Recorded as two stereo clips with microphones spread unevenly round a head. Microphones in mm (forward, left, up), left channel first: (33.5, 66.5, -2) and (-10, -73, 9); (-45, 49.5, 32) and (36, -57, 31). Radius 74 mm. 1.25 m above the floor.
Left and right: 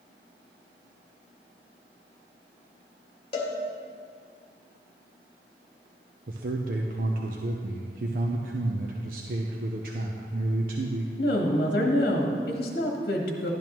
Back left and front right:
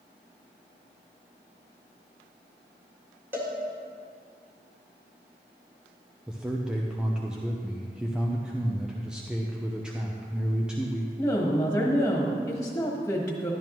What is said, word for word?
The third day Pont was with me, he found a coon that had escaped with a trap nearly two weeks. No, mother, no. It is not good to go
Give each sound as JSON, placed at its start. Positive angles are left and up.
{"t": 3.3, "sound": "a cowbell", "azimuth_deg": 20, "distance_m": 1.6}
{"t": 6.3, "sound": "a man speaking", "azimuth_deg": -135, "distance_m": 0.7}
{"t": 11.2, "sound": "a woman speaking", "azimuth_deg": 50, "distance_m": 1.2}